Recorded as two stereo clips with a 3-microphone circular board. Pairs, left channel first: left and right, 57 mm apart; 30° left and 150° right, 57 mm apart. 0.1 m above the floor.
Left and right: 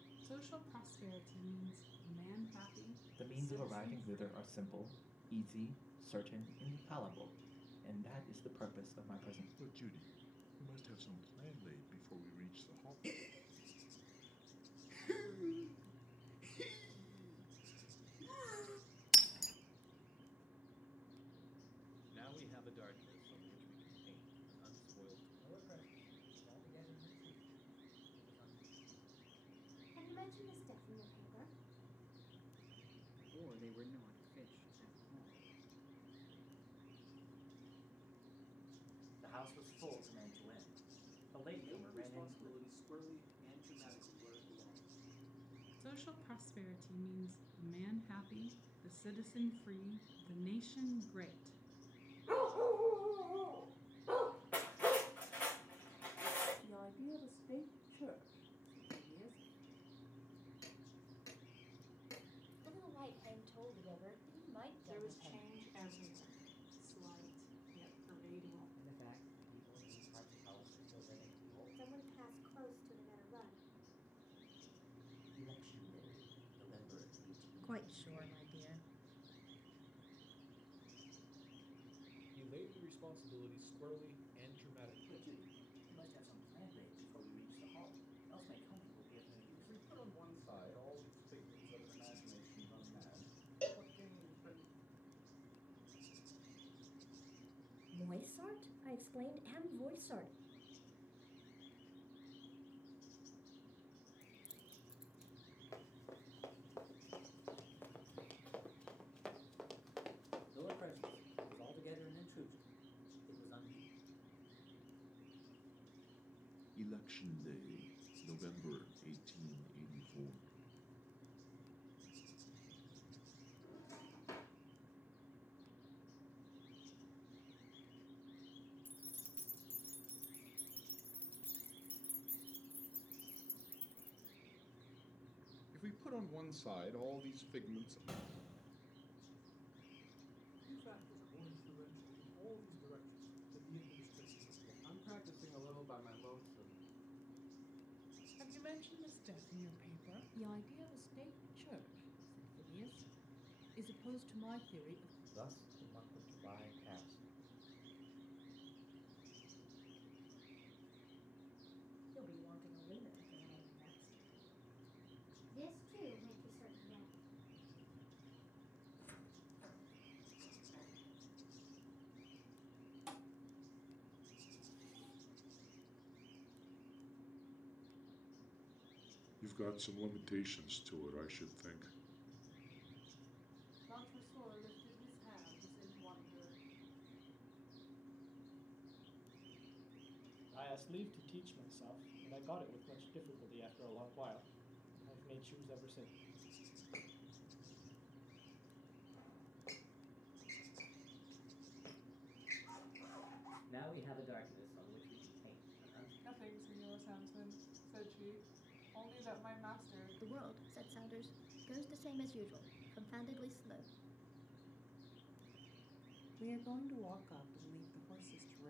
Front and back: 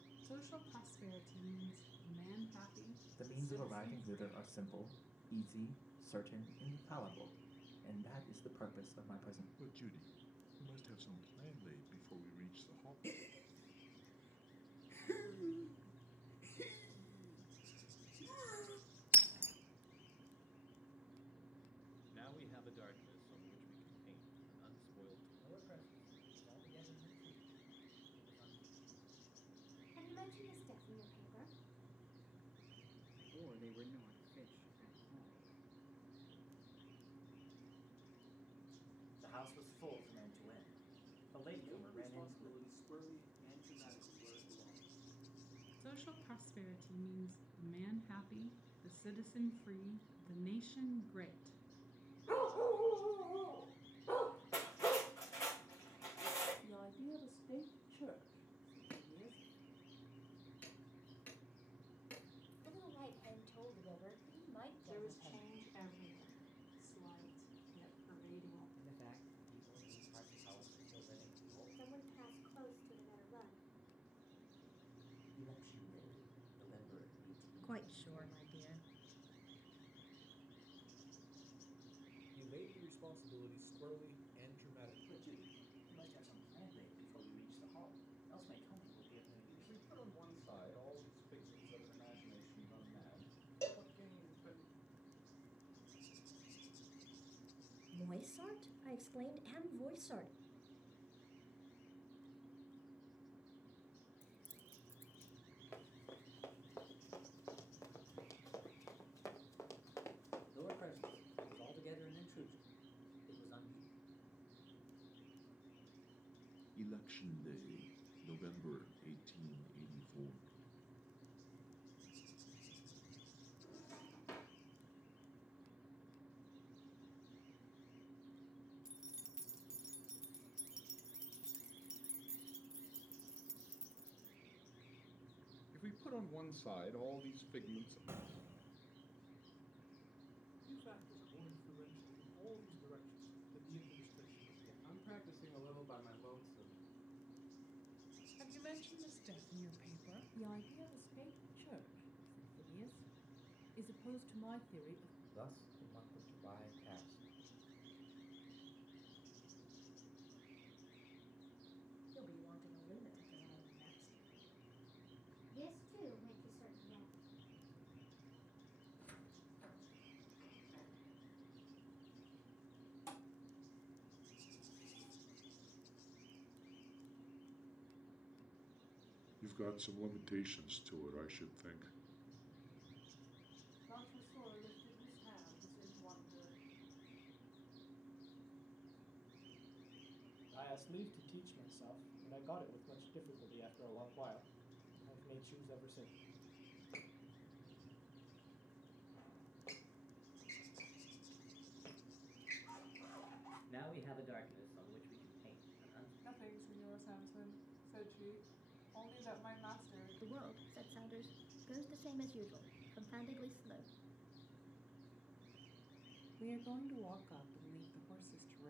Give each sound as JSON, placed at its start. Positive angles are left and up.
{"t": 0.2, "sound": "a woman speaking", "azimuth_deg": 10, "distance_m": 4.5}
{"t": 3.2, "sound": "a man speaking", "azimuth_deg": 20, "distance_m": 2.5}
{"t": 9.6, "sound": "a man speaking", "azimuth_deg": 60, "distance_m": 1.1}
{"t": 13.0, "sound": "a gasp", "azimuth_deg": 20, "distance_m": 1.6}
{"t": 19.1, "sound": "breaking glass", "azimuth_deg": -175, "distance_m": 1.3}
{"t": 22.1, "sound": "a man speaking", "azimuth_deg": 65, "distance_m": 1.3}
{"t": 25.4, "sound": "a man speaking", "azimuth_deg": 90, "distance_m": 3.5}
{"t": 30.0, "sound": "a woman speaking", "azimuth_deg": 65, "distance_m": 6.0}
{"t": 33.3, "sound": "a man speaking", "azimuth_deg": -140, "distance_m": 1.2}
{"t": 39.2, "sound": "a man speaking", "azimuth_deg": 20, "distance_m": 4.5}
{"t": 41.5, "sound": "a man speaking", "azimuth_deg": 0, "distance_m": 6.5}
{"t": 45.8, "sound": "a woman speaking", "azimuth_deg": 45, "distance_m": 1.3}
{"t": 52.3, "sound": "a dog barking", "azimuth_deg": -15, "distance_m": 3.5}
{"t": 54.5, "sound": "cutlery clinking", "azimuth_deg": 30, "distance_m": 5.5}
{"t": 56.6, "sound": "a woman speaking", "azimuth_deg": 50, "distance_m": 6.5}
{"t": 58.9, "sound": "chopping", "azimuth_deg": 85, "distance_m": 5.5}
{"t": 62.6, "sound": "a woman speaking", "azimuth_deg": -25, "distance_m": 3.0}
{"t": 64.9, "sound": "a woman speaking", "azimuth_deg": 0, "distance_m": 6.5}
{"t": 68.8, "sound": "a man speaking", "azimuth_deg": 80, "distance_m": 3.5}
{"t": 71.8, "sound": "a woman speaking", "azimuth_deg": -10, "distance_m": 4.5}
{"t": 75.3, "sound": "a man speaking", "azimuth_deg": -15, "distance_m": 5.5}
{"t": 77.6, "sound": "a woman speaking", "azimuth_deg": -25, "distance_m": 1.2}
{"t": 82.3, "sound": "a man speaking", "azimuth_deg": -145, "distance_m": 1.6}
{"t": 85.1, "sound": "a man speaking", "azimuth_deg": 40, "distance_m": 7.5}
{"t": 89.6, "sound": "a man speaking", "azimuth_deg": 45, "distance_m": 7.5}
{"t": 93.6, "sound": "a cowbell", "azimuth_deg": 30, "distance_m": 2.5}
{"t": 97.9, "sound": "a woman speaking", "azimuth_deg": -75, "distance_m": 1.7}
{"t": 104.2, "sound": "keys jangling", "azimuth_deg": -10, "distance_m": 1.9}
{"t": 105.7, "sound": "running footsteps", "azimuth_deg": 70, "distance_m": 3.5}
{"t": 110.5, "sound": "a man speaking", "azimuth_deg": 55, "distance_m": 4.0}
{"t": 116.8, "sound": "a man speaking", "azimuth_deg": 45, "distance_m": 1.3}
{"t": 123.6, "sound": "a drawer", "azimuth_deg": 65, "distance_m": 6.0}
{"t": 128.8, "sound": "keys jangling", "azimuth_deg": 130, "distance_m": 1.2}
{"t": 135.7, "sound": "a man speaking", "azimuth_deg": -15, "distance_m": 1.5}
{"t": 138.1, "sound": "an explosion", "azimuth_deg": 175, "distance_m": 1.0}
{"t": 140.7, "sound": "a man speaking", "azimuth_deg": 75, "distance_m": 3.5}
{"t": 144.8, "sound": "a man speaking", "azimuth_deg": 25, "distance_m": 4.5}
{"t": 148.4, "sound": "a woman speaking", "azimuth_deg": -55, "distance_m": 1.9}
{"t": 150.3, "sound": "a woman speaking", "azimuth_deg": 10, "distance_m": 2.0}
{"t": 155.3, "sound": "a man speaking", "azimuth_deg": -20, "distance_m": 3.5}
{"t": 162.1, "sound": "a woman speaking", "azimuth_deg": 25, "distance_m": 7.0}
{"t": 165.5, "sound": "a woman speaking", "azimuth_deg": 5, "distance_m": 4.5}
{"t": 169.0, "sound": "a cupboard door", "azimuth_deg": 75, "distance_m": 2.0}
{"t": 173.1, "sound": "a thud", "azimuth_deg": -10, "distance_m": 2.5}
{"t": 179.4, "sound": "a man speaking", "azimuth_deg": 170, "distance_m": 1.1}
{"t": 183.9, "sound": "a woman speaking", "azimuth_deg": 0, "distance_m": 4.5}
{"t": 190.5, "sound": "a man speaking", "azimuth_deg": 15, "distance_m": 3.0}
{"t": 196.9, "sound": "a squeak", "azimuth_deg": 65, "distance_m": 3.0}
{"t": 203.7, "sound": "a man speaking", "azimuth_deg": 90, "distance_m": 5.5}
{"t": 206.2, "sound": "a woman speaking", "azimuth_deg": -20, "distance_m": 4.5}
{"t": 210.2, "sound": "a woman speaking", "azimuth_deg": -165, "distance_m": 1.2}
{"t": 216.4, "sound": "a woman speaking", "azimuth_deg": 65, "distance_m": 1.8}